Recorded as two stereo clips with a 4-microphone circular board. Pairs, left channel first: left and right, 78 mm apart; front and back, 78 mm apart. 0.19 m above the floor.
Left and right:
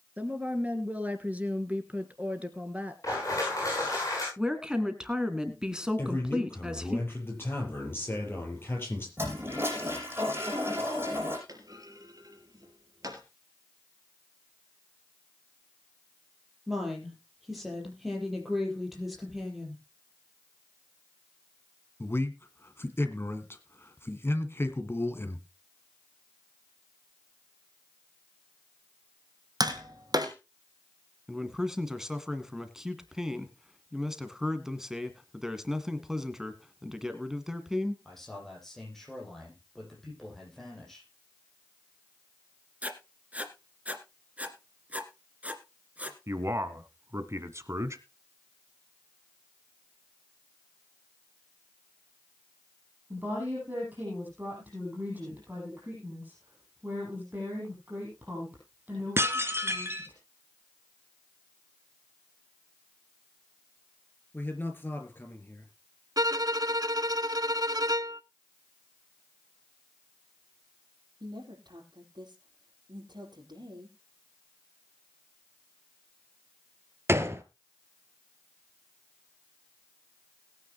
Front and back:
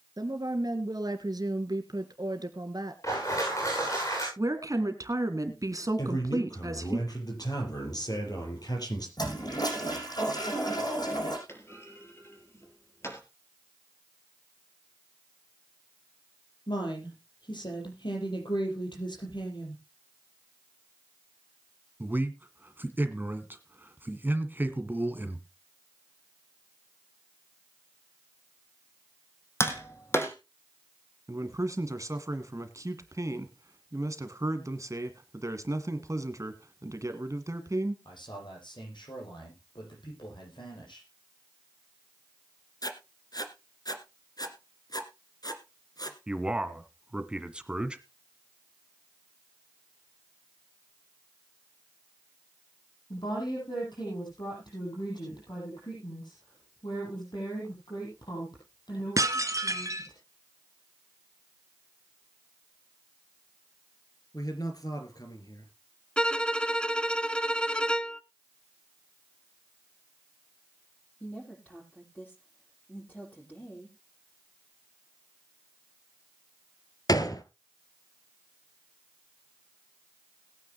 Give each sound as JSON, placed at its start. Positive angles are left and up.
{"t": 0.2, "sound": "a woman speaking", "azimuth_deg": -160, "distance_m": 2.5}
{"t": 3.0, "sound": "crushing", "azimuth_deg": 45, "distance_m": 10.0}
{"t": 4.4, "sound": "a woman speaking", "azimuth_deg": -165, "distance_m": 2.5}
{"t": 6.0, "sound": "a man speaking", "azimuth_deg": 30, "distance_m": 6.0}
{"t": 9.2, "sound": "a toilet flushing", "azimuth_deg": -30, "distance_m": 7.0}
{"t": 11.5, "sound": "a clunk", "azimuth_deg": -55, "distance_m": 4.0}
{"t": 16.7, "sound": "a woman speaking", "azimuth_deg": 0, "distance_m": 5.5}
{"t": 22.0, "sound": "a man speaking", "azimuth_deg": 130, "distance_m": 1.8}
{"t": 29.6, "sound": "tapping", "azimuth_deg": -55, "distance_m": 2.5}
{"t": 31.3, "sound": "a man speaking", "azimuth_deg": -170, "distance_m": 1.8}
{"t": 38.0, "sound": "a man speaking", "azimuth_deg": 5, "distance_m": 7.5}
{"t": 42.8, "sound": "writing", "azimuth_deg": -20, "distance_m": 1.8}
{"t": 46.3, "sound": "a man speaking", "azimuth_deg": -110, "distance_m": 1.4}
{"t": 53.1, "sound": "a woman speaking", "azimuth_deg": -20, "distance_m": 8.0}
{"t": 59.2, "sound": "dishes clattering", "azimuth_deg": -140, "distance_m": 1.8}
{"t": 64.3, "sound": "a man speaking", "azimuth_deg": 30, "distance_m": 3.0}
{"t": 66.2, "sound": "a violin", "azimuth_deg": -75, "distance_m": 0.6}
{"t": 71.2, "sound": "a woman speaking", "azimuth_deg": -70, "distance_m": 6.0}
{"t": 77.1, "sound": "a gunshot", "azimuth_deg": -35, "distance_m": 1.2}